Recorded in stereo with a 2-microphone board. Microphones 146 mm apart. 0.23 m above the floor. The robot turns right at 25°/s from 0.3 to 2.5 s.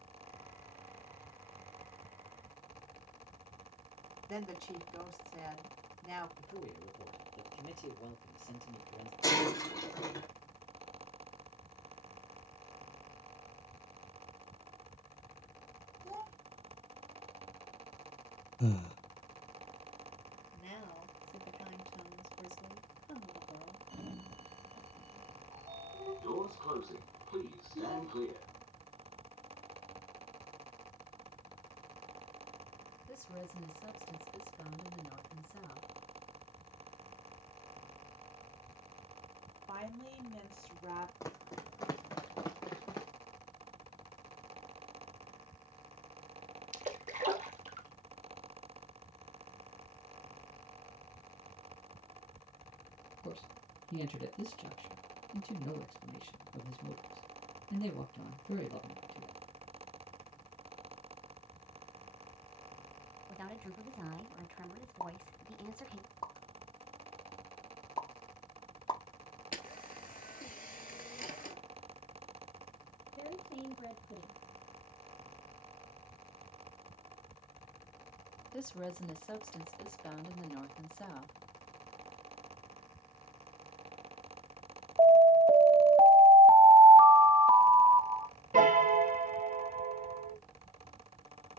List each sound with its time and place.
4.3 s a woman speaking: 20° right (ahead or behind), 1.6 m
6.4 s a man speaking: 55° left (ahead or behind), 5.5 m
9.2 s breaking glass: 25° left (ahead or behind), 1.2 m
16.0 s a child speaking: 15° right (ahead or behind), 0.6 m
18.6 s breathing: 45° left (ahead or behind), 0.6 m
20.5 s a woman speaking: 50° left (ahead or behind), 5.5 m
23.9 s a sliding door: 45° right (ahead or behind), 0.9 m
25.5 s a sliding door: 60° right (ahead or behind), 3.5 m
27.8 s a child speaking: 55° right (ahead or behind), 3 m
33.1 s a woman speaking: 15° left (ahead or behind), 2.5 m
39.7 s a woman speaking: 45° right (ahead or behind), 2 m
41.2 s running footsteps: 20° left (ahead or behind), 0.7 m; by 43.1 s 25° left (ahead or behind), 1.8 m
46.7 s a splash: 60° right (ahead or behind), 1.2 m
53.2 s a man speaking: 40° left (ahead or behind), 4 m
63.3 s a woman speaking: 10° right (ahead or behind), 1.2 m
65.0 s a pop: 35° left (ahead or behind), 0.6 m
69.5 s a camera shutter: 75° left (ahead or behind), 1.3 m
73.2 s a woman speaking: 35° left (ahead or behind), 2 m
78.5 s a woman speaking: 5° left (ahead or behind), 1.0 m
85.0 s an alarm: 35° right (ahead or behind), 0.9 m
88.5 s a piano: 65° right (ahead or behind), 0.6 m